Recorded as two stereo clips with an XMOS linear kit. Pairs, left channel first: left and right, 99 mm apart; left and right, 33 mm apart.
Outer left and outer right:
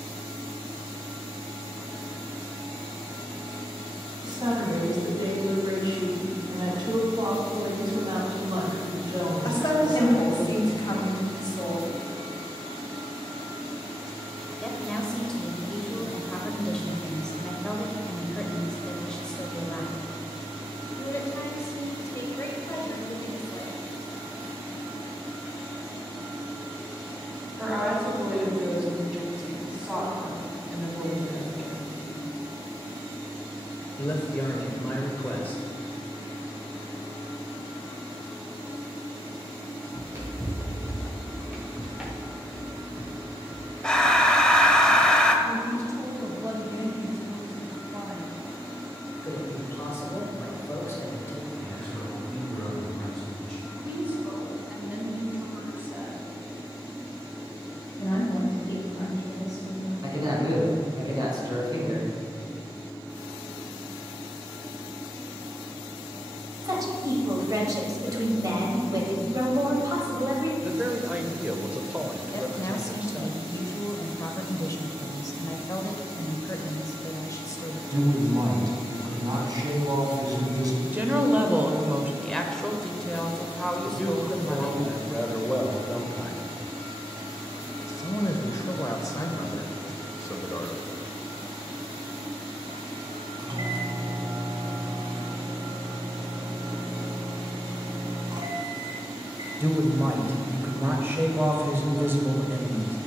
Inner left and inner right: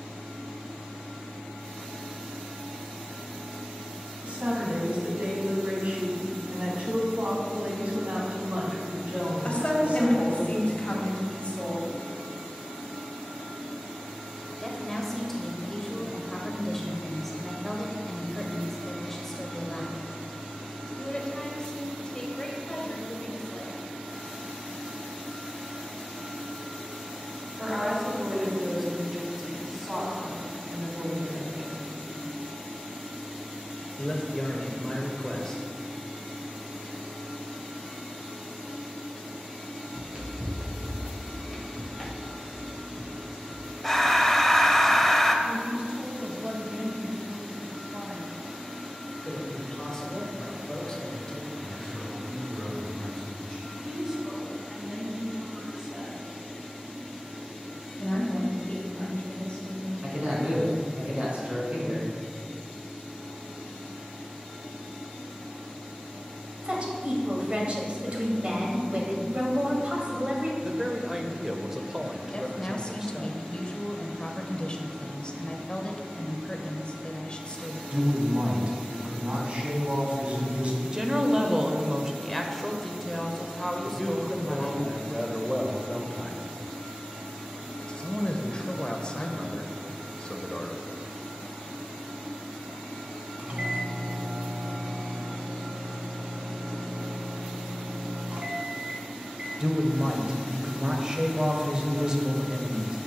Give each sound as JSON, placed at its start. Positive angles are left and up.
{"t": 4.2, "sound": "a woman speaking", "side_deg": -50, "distance_m": 3.0}
{"t": 9.4, "sound": "a woman speaking", "side_deg": 45, "distance_m": 2.0}
{"t": 14.6, "sound": "a woman speaking", "side_deg": 10, "distance_m": 1.0}
{"t": 21.0, "sound": "a woman speaking", "side_deg": 30, "distance_m": 1.6}
{"t": 27.6, "sound": "a woman speaking", "side_deg": -15, "distance_m": 3.0}
{"t": 34.0, "sound": "a man speaking", "side_deg": 20, "distance_m": 1.0}
{"t": 39.9, "sound": "running footsteps", "side_deg": -30, "distance_m": 3.0}
{"t": 43.8, "sound": "breathing", "side_deg": 10, "distance_m": 0.9}
{"t": 45.5, "sound": "a woman speaking", "side_deg": -35, "distance_m": 1.8}
{"t": 49.2, "sound": "a man speaking", "side_deg": 25, "distance_m": 1.7}
{"t": 51.5, "sound": "a man speaking", "side_deg": 5, "distance_m": 2.5}
{"t": 53.6, "sound": "a woman speaking", "side_deg": -20, "distance_m": 2.5}
{"t": 58.0, "sound": "a woman speaking", "side_deg": 40, "distance_m": 2.5}
{"t": 60.0, "sound": "a man speaking", "side_deg": -45, "distance_m": 3.5}
{"t": 66.6, "sound": "a woman speaking", "side_deg": -40, "distance_m": 1.9}
{"t": 70.6, "sound": "a man speaking", "side_deg": -15, "distance_m": 0.8}
{"t": 72.3, "sound": "a woman speaking", "side_deg": 35, "distance_m": 1.0}
{"t": 77.9, "sound": "a man speaking", "side_deg": -45, "distance_m": 2.0}
{"t": 80.8, "sound": "a woman speaking", "side_deg": -20, "distance_m": 0.8}
{"t": 82.2, "sound": "a woman speaking", "side_deg": 5, "distance_m": 1.0}
{"t": 83.8, "sound": "a man speaking", "side_deg": 5, "distance_m": 1.1}
{"t": 87.9, "sound": "a man speaking", "side_deg": 35, "distance_m": 0.9}
{"t": 93.4, "sound": "a microwave", "side_deg": -50, "distance_m": 2.0}
{"t": 99.6, "sound": "a man speaking", "side_deg": -25, "distance_m": 1.2}